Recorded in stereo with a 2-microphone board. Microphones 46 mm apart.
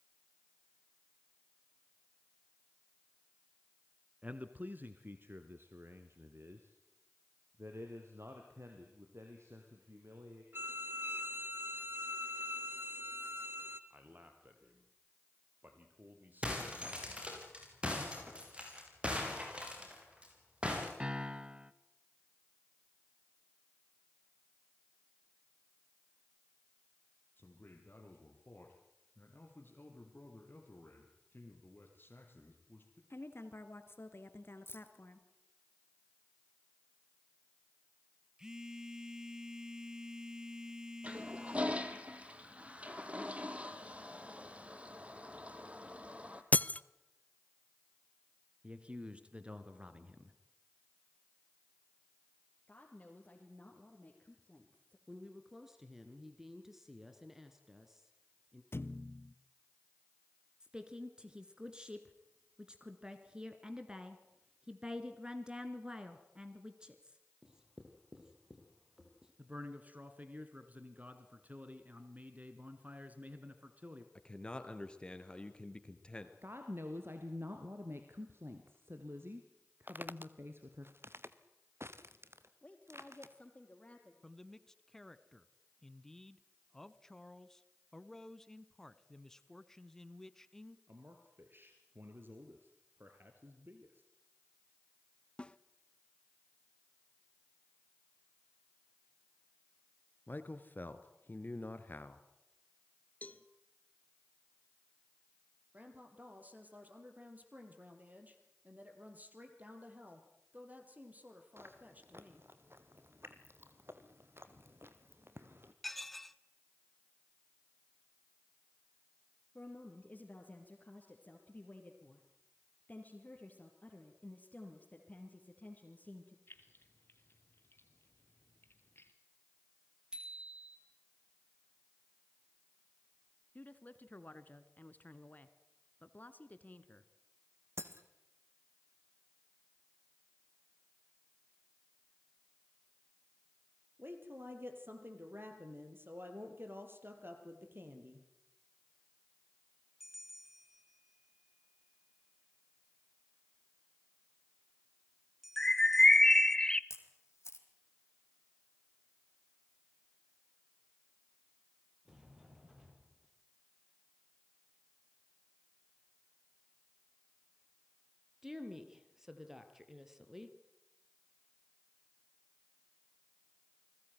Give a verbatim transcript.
And the pleasing feature of this arrangement is that it is not attended with any sense of humiliation. I laughed at him, but he told me so. Some great battles were fought, and Alfred's elder brother Ethelred, king of the West Saxons, was... Henry Dunbar walked slowly up and down the platform. He accused the dog of robbing him. God knows I did not want to make complaints. When we were close to him, he deigned to see us and asked us, in... Speaking to his good ship, which could both hear and obey, he bade it run down the whale and the witches. The burning of straw figures representing gods of fertility on May Day bonfires may have been a fertility... I cannot understand how you can be content. God knows I do not want to make complaints, said Lizzie, covering her face with her... Wait till I get something to wrap it. From the mixed character, indeed, of Charles, arose in part the misfortunes in which... In a markfish, one of his oldest, perhaps his biggest. Michael felt he knew not how. Grandpa Dawes says there's underground springs round the edge, and that it runs straight down to hell, though that seems sort of far-fetched to me. For a moment, Isabel's answer caused itself to be waited for. Then she heard herself utter it in the stillness that Pansy's attention seemed to... Judith lifted her water jug and was turning away, but Blasi detained her. Wait till I get something to wrap him in so I won't get all stuck up with the candy. Dear me, said the doctor innocently.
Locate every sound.
4.2 s a man speaking: 35° right (ahead or behind), 1.2 m; by 10.4 s 75° right (ahead or behind), 4.5 m
10.5 s a violin: 55° right (ahead or behind), 1.6 m
13.9 s a man speaking: 45° right (ahead or behind), 4 m
16.4 s breaking glass: 25° right (ahead or behind), 8 m
21.0 s a piano: 20° right (ahead or behind), 1.0 m
27.4 s a man speaking: 45° left (ahead or behind), 4.5 m
33.1 s a woman speaking: 55° left (ahead or behind), 2.5 m
34.7 s keys jangling: 55° left (ahead or behind), 1.9 m
38.4 s a phone buzzing: 15° right (ahead or behind), 0.7 m
41.0 s a toilet flushing: 30° right (ahead or behind), 2 m
46.5 s breaking glass: 35° left (ahead or behind), 0.6 m
48.6 s a man speaking: 25° right (ahead or behind), 2.5 m
52.7 s a woman speaking: 30° left (ahead or behind), 3.5 m
55.1 s a woman speaking: 10° right (ahead or behind), 2 m
58.7 s a thud: 60° left (ahead or behind), 1.0 m
60.6 s a woman speaking: 20° right (ahead or behind), 1.8 m
67.4 s writing: 15° right (ahead or behind), 4.5 m
69.4 s a man speaking: 35° right (ahead or behind), 2 m
74.2 s a man speaking: 20° left (ahead or behind), 2.5 m
76.4 s a woman speaking: 60° right (ahead or behind), 2.0 m
79.9 s footsteps: 40° right (ahead or behind), 0.9 m; by 83.3 s 75° right (ahead or behind), 2.5 m
82.6 s a woman speaking: 30° left (ahead or behind), 4.5 m
84.2 s a man speaking: 10° left (ahead or behind), 1.0 m
90.9 s a man speaking: 50° right (ahead or behind), 2.5 m
95.4 s a snare drum: 20° left (ahead or behind), 0.7 m
100.3 s a man speaking: 40° left (ahead or behind), 1.9 m
103.2 s a cowbell: 35° left (ahead or behind), 1.2 m
105.7 s a woman speaking: 35° right (ahead or behind), 3.5 m
111.6 s chewing: 60° right (ahead or behind), 2 m
115.8 s dishes clattering: centre (ahead or behind), 1.0 m
119.5 s a woman speaking: 35° left (ahead or behind), 3.5 m
126.5 s keys jangling: 55° left (ahead or behind), 2.5 m
130.1 s a bicycle bell: 20° right (ahead or behind), 3.5 m
133.6 s a woman speaking: 35° left (ahead or behind), 1.7 m
137.8 s breaking glass: 70° right (ahead or behind), 2 m
144.0 s a woman speaking: 50° right (ahead or behind), 4 m
150.0 s a bell: 5° right (ahead or behind), 1.6 m
155.6 s a bird: 15° left (ahead or behind), 0.8 m
156.9 s a camera shutter: 80° left, 3.5 m
162.1 s a sliding door: 15° right (ahead or behind), 4 m
168.4 s a woman speaking: 10° right (ahead or behind), 2.5 m